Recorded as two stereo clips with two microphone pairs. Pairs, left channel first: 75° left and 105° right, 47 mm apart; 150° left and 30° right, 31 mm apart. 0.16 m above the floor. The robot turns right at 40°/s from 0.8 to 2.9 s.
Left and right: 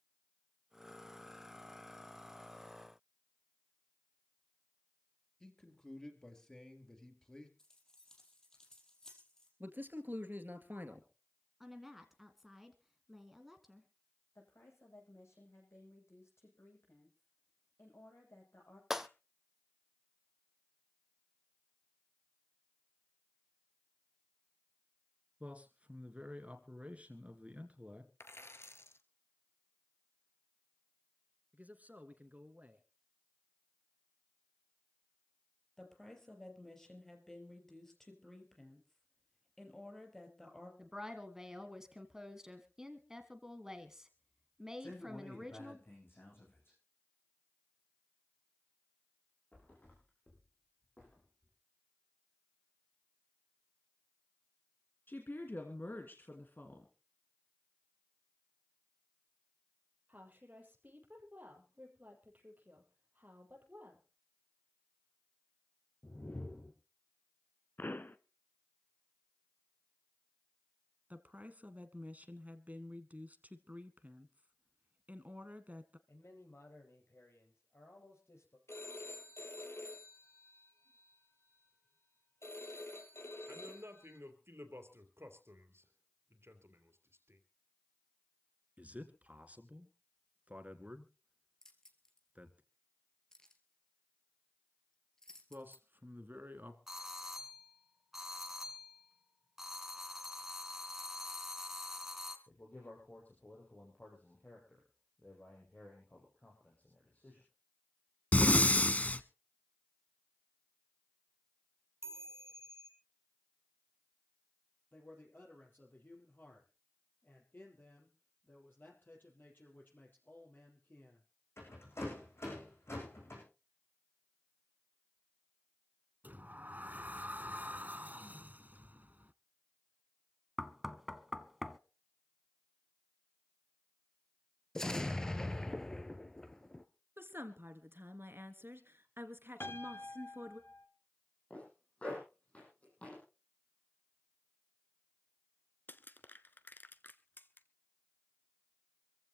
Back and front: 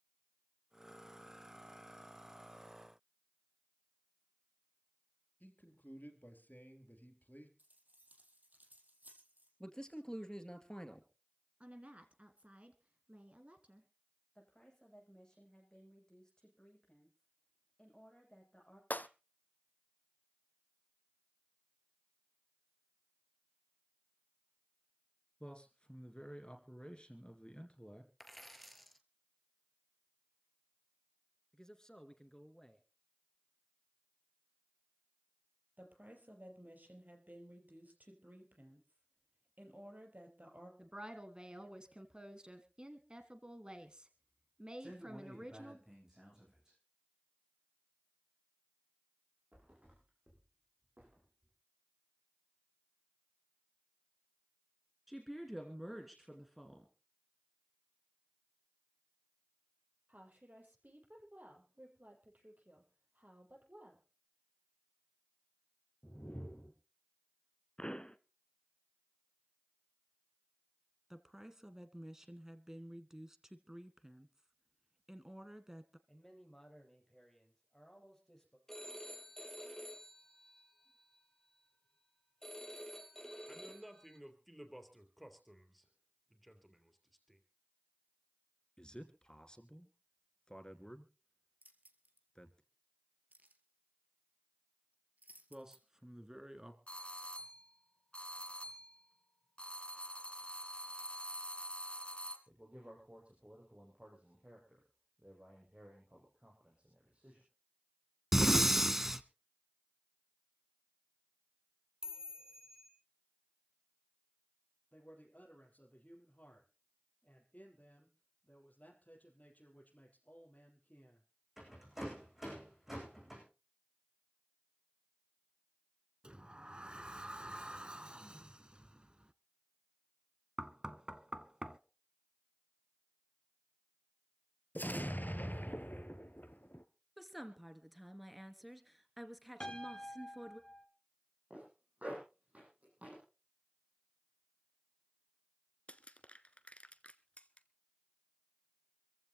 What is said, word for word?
He concluded by saying that he played. But this conclusion is not final. On a mat outside lay a letter. The price of admission had been reduced to three pence in order that the art. Thus, from the very operation of the intellect. Because if so, we can go away. The price of admission had been reduced to three pence in order that the ark. The bridal veil was composed of ineffable lace, made from an original. Bad things out of it. She appeared to have emerged from the foam. How should I speed but well? Replied Petruchio. How but well? The price of admission had been reduced to three pence in order that the... And many modern Aparians are almost disposed... I know nothing of filibuster customs. The gentleman was distinct. Is it possible, thought Edward, that... Thus, from the very up... It will give our courts a political and partisan character, thereby impairing public confidence in their decision. They were the utterance of the human heart, and in them there was that touch of nature which makes all men kin. For some part of the time, I answered, I was catching moths in Ford.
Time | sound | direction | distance
5.4 | a man speaking | 150° left | 3.5 m
7.6 | keys jangling | straight ahead | 4 m
9.6 | a man speaking | 145° right | 2.5 m
11.6 | a woman speaking | 20° right | 1.7 m
14.3 | a woman speaking | 85° left | 8 m
18.9 | breaking glass | 175° left | 0.6 m
25.4 | a man speaking | 155° right | 1.9 m
28.2 | a dropped coin | 65° left | 1.2 m
31.5 | a man speaking | 145° right | 1.8 m
35.8 | a woman speaking | 5° right | 4.5 m
40.8 | a woman speaking | 40° right | 1.1 m
44.8 | a man speaking | 45° left | 10 m
49.5 | a thud | 20° left | 8.5 m
55.1 | a woman speaking | 60° left | 1.8 m
60.1 | a woman speaking | 55° right | 5 m
66.0 | a whoosh | 120° left | 3.5 m
67.8 | a pop | 100° left | 0.7 m
71.1 | a woman speaking | 95° right | 1.2 m
76.1 | a man speaking | 75° left | 5 m
78.7 | a phone ringing | 75° left | 2.5 m
83.5 | a man speaking | 120° right | 3 m
88.8 | a man speaking | 150° right | 2 m
91.6 | keys jangling | straight ahead | 2 m
95.5 | a man speaking | 95° right | 2.0 m
96.9 | a doorbell | straight behind | 2.5 m
102.5 | a man speaking | 20° left | 5.5 m
108.3 | breathing | 50° left | 0.7 m
112.0 | a chime | 95° right | 5.5 m
114.9 | a man speaking | 120° left | 4 m
121.6 | a rattle | 55° left | 8.5 m
126.2 | a sliding door | 75° right | 0.5 m
130.6 | knocking | 25° right | 0.8 m
134.8 | an explosion | 155° left | 1.1 m
137.2 | a woman speaking | 115° right | 2 m
139.6 | a piano | 100° left | 1.2 m
141.5 | a zipper | 15° left | 8 m
145.9 | crushing | 115° left | 0.8 m